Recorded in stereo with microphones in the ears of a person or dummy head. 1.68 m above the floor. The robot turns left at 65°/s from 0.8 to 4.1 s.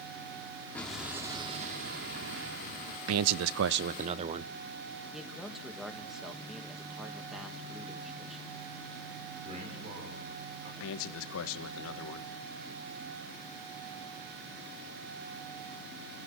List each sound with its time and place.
0.8 s an explosion: 15° left, 1.9 m; by 3.0 s 130° right, 1.9 m
3.1 s a man speaking: 75° right, 0.6 m; by 4.5 s 140° right, 0.6 m
5.1 s a man speaking: 5° left (ahead or behind), 2.0 m
9.4 s a man speaking: 45° right (ahead or behind), 6.5 m
10.8 s a man speaking: 70° left (ahead or behind), 1.5 m